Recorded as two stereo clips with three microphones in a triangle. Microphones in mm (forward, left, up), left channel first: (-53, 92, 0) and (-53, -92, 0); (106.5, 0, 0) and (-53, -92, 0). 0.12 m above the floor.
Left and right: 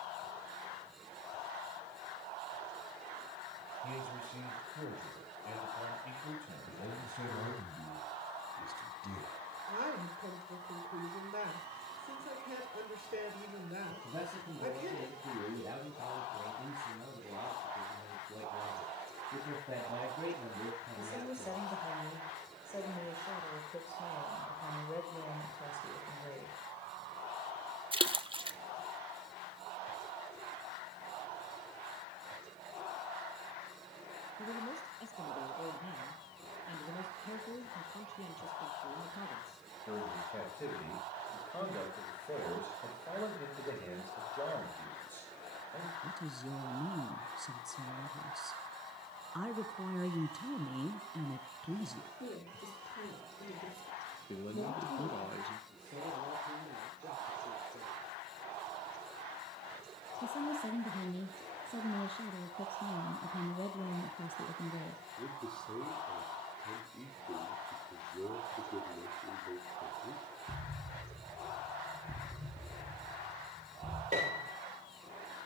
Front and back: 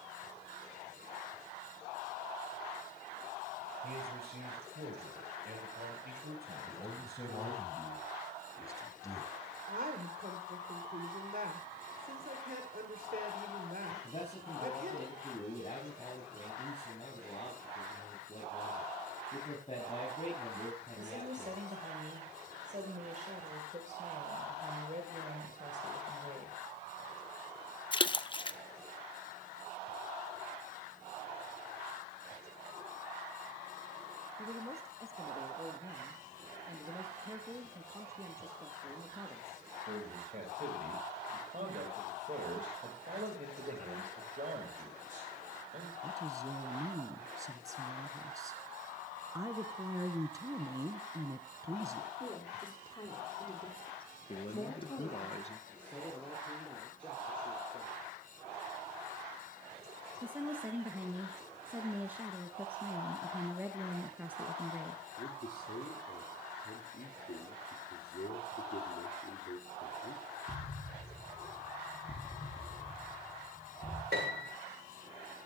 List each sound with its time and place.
3.8 s a man speaking: 125° right, 7 m
6.7 s a man speaking: 100° left, 4 m
9.7 s a woman speaking: 115° right, 5.5 m
14.0 s a man speaking: 25° right, 5.5 m
21.0 s a woman speaking: 165° left, 7 m
27.9 s a splash: 35° right, 0.6 m
34.4 s a man speaking: 140° left, 2.5 m
39.9 s a man speaking: 170° left, 8.5 m
46.0 s a woman speaking: 175° right, 1.1 m
52.2 s a woman speaking: 90° left, 4.5 m
54.3 s a man speaking: 55° left, 1.5 m
55.7 s a man speaking: 50° right, 4.5 m
60.2 s a woman speaking: 135° left, 1.6 m
65.2 s a man speaking: 5° left, 4 m
70.5 s an explosion: 10° right, 6 m
74.1 s a piano: 135° right, 7.5 m